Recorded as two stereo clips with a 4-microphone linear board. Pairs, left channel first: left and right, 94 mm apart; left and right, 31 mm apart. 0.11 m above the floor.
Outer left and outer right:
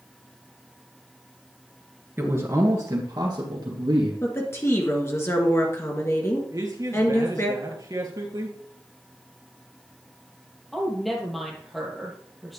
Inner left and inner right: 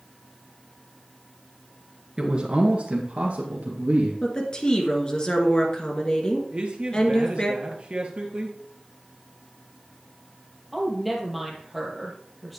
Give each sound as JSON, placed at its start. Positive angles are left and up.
{"t": 2.2, "sound": "a man speaking", "side_deg": -25, "distance_m": 1.5}
{"t": 4.2, "sound": "a woman speaking", "side_deg": 30, "distance_m": 1.7}
{"t": 6.5, "sound": "a man speaking", "side_deg": -40, "distance_m": 1.8}
{"t": 10.7, "sound": "a woman speaking", "side_deg": 0, "distance_m": 2.5}